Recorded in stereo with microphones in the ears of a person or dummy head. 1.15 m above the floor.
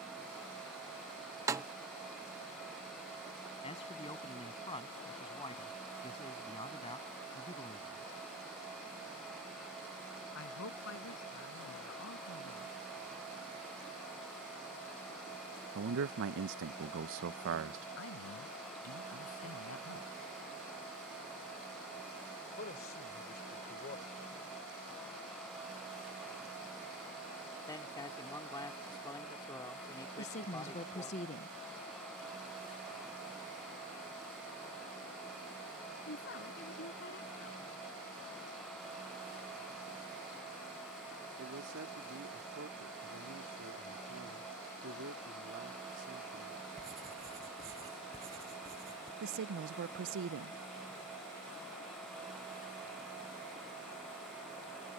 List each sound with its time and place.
1.5 s a snare drum: 15° right (ahead or behind)
3.6 s a man speaking: 25° left (ahead or behind)
10.3 s a man speaking: 75° left (ahead or behind)
15.8 s a man speaking: 65° right (ahead or behind)
18.0 s a man speaking: 85° left
22.6 s a man speaking: 45° left (ahead or behind)
27.7 s a man speaking: 15° left (ahead or behind)
30.2 s a woman speaking: 35° left (ahead or behind)
36.0 s a woman speaking: 55° left (ahead or behind)
41.4 s a man speaking: 65° right (ahead or behind)
46.8 s writing: 20° right (ahead or behind)
49.2 s a woman speaking: 60° right (ahead or behind)